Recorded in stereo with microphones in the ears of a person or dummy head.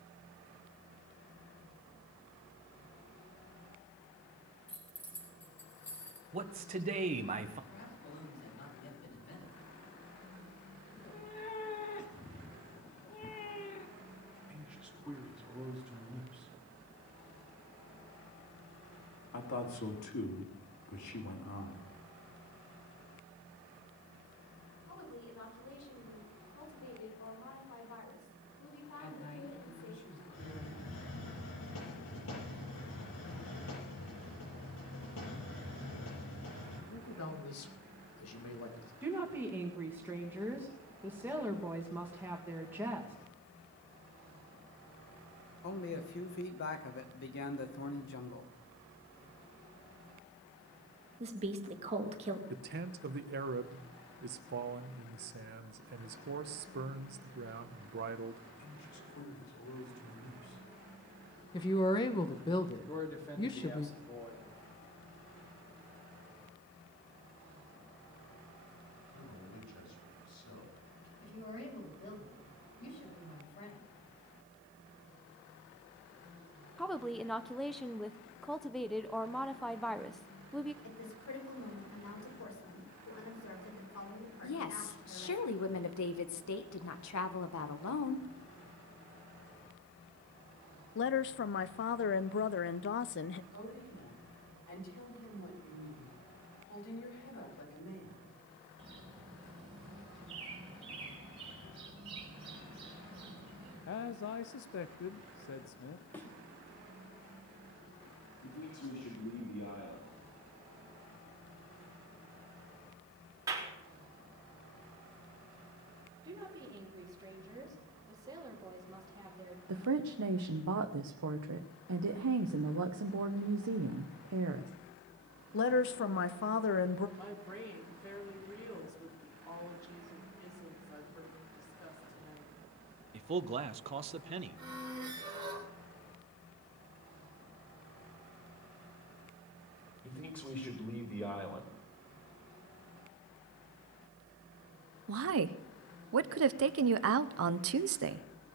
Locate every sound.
4.7 s keys jangling: 5° left (ahead or behind), 3.5 m; by 6.2 s 15° left (ahead or behind), 4 m
6.3 s a man speaking: 30° right (ahead or behind), 1.1 m
7.7 s a man speaking: 50° left (ahead or behind), 7 m
10.9 s a cat meowing: 35° left (ahead or behind), 1.3 m
14.5 s a man speaking: 5° right (ahead or behind), 2.5 m
19.3 s a man speaking: 60° left (ahead or behind), 3 m
24.9 s a woman speaking: 85° left, 6 m
29.0 s a woman speaking: 40° left (ahead or behind), 5.5 m
30.3 s a hiss: 75° left (ahead or behind), 7 m
36.9 s a man speaking: 80° left, 2.5 m
39.0 s a woman speaking: 5° right (ahead or behind), 2 m
45.6 s a man speaking: 55° left (ahead or behind), 1.7 m
51.2 s a woman speaking: 35° right (ahead or behind), 1.8 m
52.5 s a man speaking: 55° right (ahead or behind), 0.9 m
58.6 s a man speaking: 75° left (ahead or behind), 4 m
61.5 s a woman speaking: 25° left (ahead or behind), 1.0 m
62.9 s a man speaking: 15° left (ahead or behind), 3.5 m
69.1 s a man speaking: 80° left, 8 m
71.2 s a woman speaking: 40° left (ahead or behind), 6 m
76.8 s a woman speaking: 5° left (ahead or behind), 0.7 m
80.8 s a woman speaking: 85° left, 5.5 m
84.4 s a woman speaking: 80° left, 1.4 m
91.0 s a woman speaking: 55° left (ahead or behind), 0.6 m
93.5 s a woman speaking: 80° left, 7.5 m
98.8 s a bird: 30° right (ahead or behind), 3.5 m
103.9 s a man speaking: 60° left (ahead or behind), 0.5 m
106.1 s a thud: 15° left (ahead or behind), 2.5 m
108.4 s a man speaking: 75° left (ahead or behind), 3.5 m
113.5 s a clap: 20° right (ahead or behind), 3.5 m
116.2 s a woman speaking: 25° right (ahead or behind), 3 m
119.7 s a woman speaking: 70° right (ahead or behind), 0.9 m
125.5 s a woman speaking: 60° left (ahead or behind), 0.9 m
127.2 s a woman speaking: 15° left (ahead or behind), 3 m
133.1 s a man speaking: 35° right (ahead or behind), 0.6 m
134.6 s a squeak: 30° right (ahead or behind), 3.5 m
140.0 s a man speaking: 5° left (ahead or behind), 2.5 m
145.1 s a woman speaking: 70° right (ahead or behind), 0.7 m